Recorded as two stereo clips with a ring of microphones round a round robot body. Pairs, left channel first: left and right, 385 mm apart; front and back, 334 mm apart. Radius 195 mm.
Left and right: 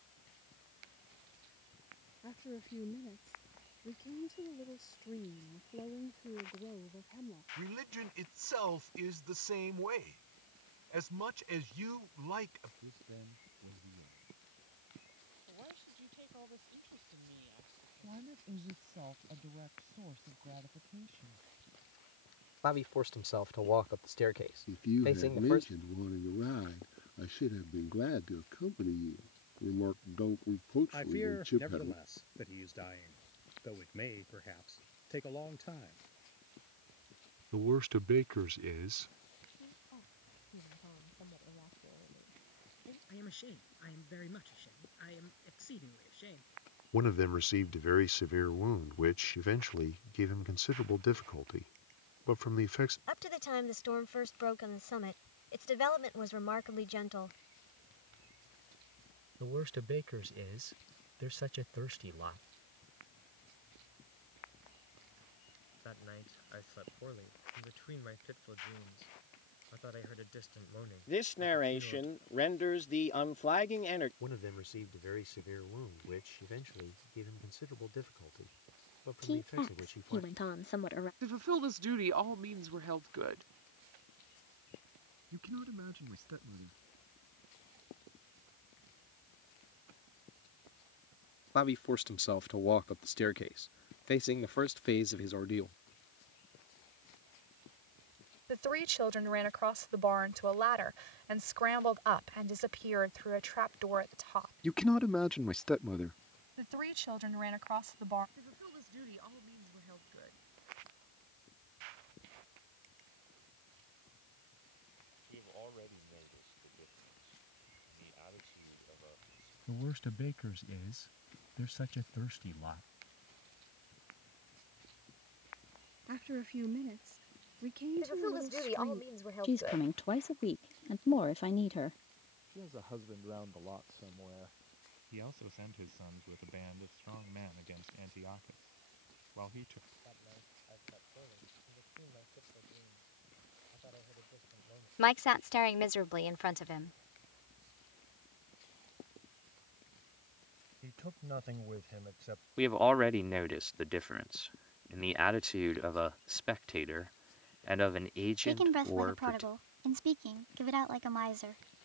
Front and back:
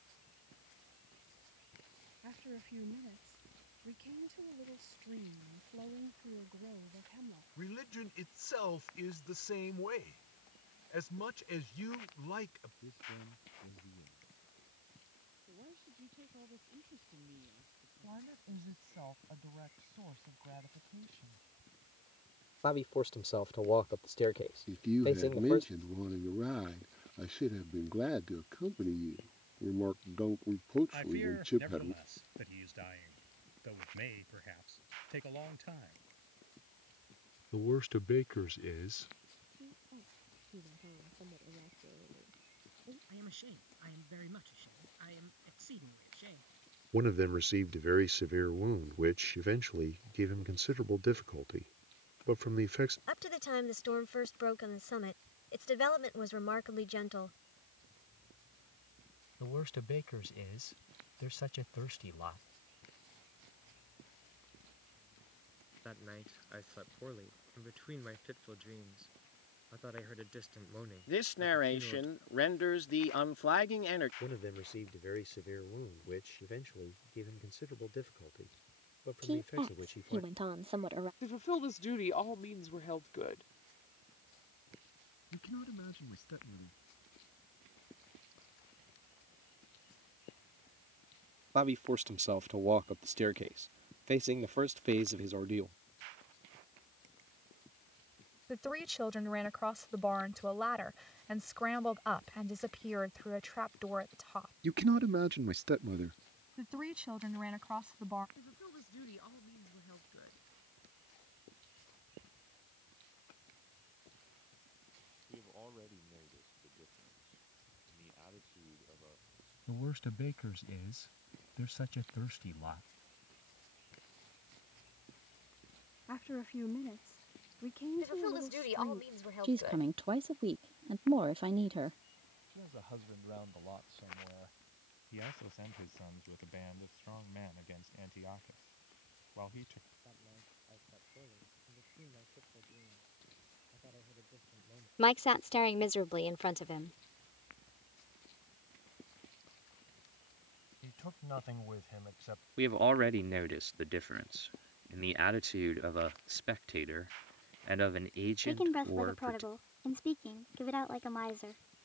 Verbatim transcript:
After a few minutes, we came to a little stream flowing through a grove of hemlock. Religion itself is the same way. As much as you like a this one in the end. Why should you take all this interest in me? Climate is itself a direct source of gratification. Bobby forced himself to walk up the staircase. If you had mentioned first... wanting to ride, I should have been glad to accompany you, remarked Dunk reproachfully. I fear, Chip nevertheless, that he is dying, though it may, perhaps, take a long time. The worst of bakers is... Oh, he went on somewhat oracularly. Oh, I am ashamed. I am very much ashamed. I am exceedingly ashamed. One of them received a very severe wound, which eventually gave him considerable difficulty. But from the effects... Up to the time the storm first broke on the summit, its development was remarkably gentle. The worst of bakers is, they're such a thirsty lot. That night, I slept poorly. In between my fitful dreams, I thought I heard a distant moaning. This narration renders the unflagging energy... One of them received a very severe wound, which eventually gave him considerable difficulty. But from Keep the effects X, of which he, he went on somewhat erratic. To fulfill this duty, all means were held good. You cannot imagine my stepmother. Bobby forced himself to walk up the staircase, facing the first phase of his ordeal. The three children ran across the barn to a ladder and scrambled up and disappeared through a trap door at the top. You cannot imagine my stepmother. The three children ran across the barn. To fulfill this duty, all means were held good. We've already noticed the difference in the attitude of others. The worst of bakers is, they're such a thirsty lot. After a few minutes, we came to, to a little duty, all means were held She's good. Coming twice a week, and more if I need her. She has a husband round the lot somewhere. He also sent his sons with a band of strong men against Antiochus, while he took that night I slept poorly, and between my fitful dreams, I thought I heard a distant moan. Mike sat staring miserably in front of him. He took nothing with him except... We have already noticed the difference in the attitude of a spectator and of an agent. Taking breath or like a prodigal, and speaking, give it out like a miser.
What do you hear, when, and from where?
2.2 s a woman speaking: 170° left
7.6 s a man speaking: 50° right
12.8 s a man speaking: 50° right
15.5 s a woman speaking: 110° right
18.0 s a woman speaking: 160° right
22.6 s a man speaking: 75° left
24.7 s a man speaking: 95° left
30.9 s a man speaking: 170° left
37.5 s a man speaking: 50° right
39.5 s a woman speaking: 115° left
43.1 s a man speaking: 150° left
46.9 s a man speaking: 120° left
53.1 s a woman speaking: 45° left
59.4 s a man speaking: 35° right
65.8 s a man speaking: 95° left
71.1 s a man speaking: 25° left
74.2 s a man speaking: 55° left
79.2 s a woman speaking: 120° left
81.2 s a woman speaking: 60° right
85.3 s a man speaking: 45° right
91.5 s a man speaking: 125° left
98.5 s a woman speaking: 90° right
104.6 s a man speaking: 175° left
106.6 s a woman speaking: 95° right
108.4 s a woman speaking: 50° right
115.3 s a man speaking: 95° right
119.7 s a man speaking: 35° left
126.1 s a woman speaking: 75° right
128.0 s a woman speaking: 5° left
129.4 s a woman speaking: 135° left
132.5 s a man speaking: 170° right
135.1 s a man speaking: 45° right
140.1 s a man speaking: 100° right
145.0 s a woman speaking: 70° left
150.8 s a man speaking: 25° right
152.6 s a man speaking: 175° right
158.4 s a woman speaking: 85° right